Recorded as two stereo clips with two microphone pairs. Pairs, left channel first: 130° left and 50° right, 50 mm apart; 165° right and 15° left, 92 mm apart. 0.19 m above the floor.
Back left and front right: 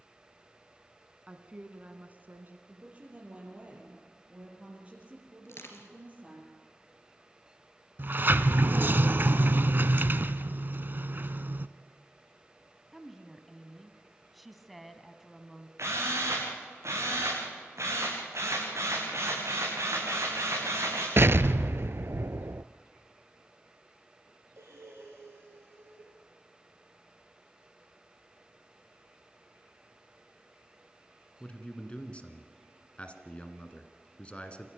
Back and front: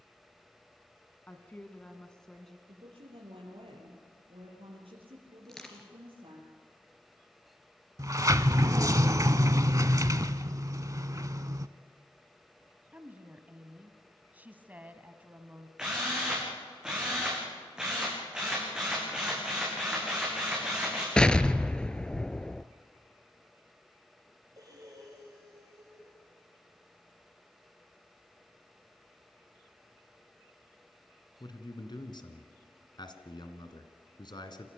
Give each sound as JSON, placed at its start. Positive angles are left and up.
{"t": 1.3, "sound": "a woman speaking", "azimuth_deg": -105, "distance_m": 1.6}
{"t": 2.7, "sound": "a woman speaking", "azimuth_deg": 15, "distance_m": 5.0}
{"t": 5.5, "sound": "crushing", "azimuth_deg": 110, "distance_m": 2.5}
{"t": 8.0, "sound": "a sliding door", "azimuth_deg": -20, "distance_m": 0.7}
{"t": 12.9, "sound": "a woman speaking", "azimuth_deg": 45, "distance_m": 1.4}
{"t": 15.8, "sound": "a drill", "azimuth_deg": -65, "distance_m": 6.0}
{"t": 21.2, "sound": "an explosion", "azimuth_deg": -80, "distance_m": 0.6}
{"t": 24.6, "sound": "breathing", "azimuth_deg": -30, "distance_m": 5.5}
{"t": 31.4, "sound": "a man speaking", "azimuth_deg": -170, "distance_m": 1.9}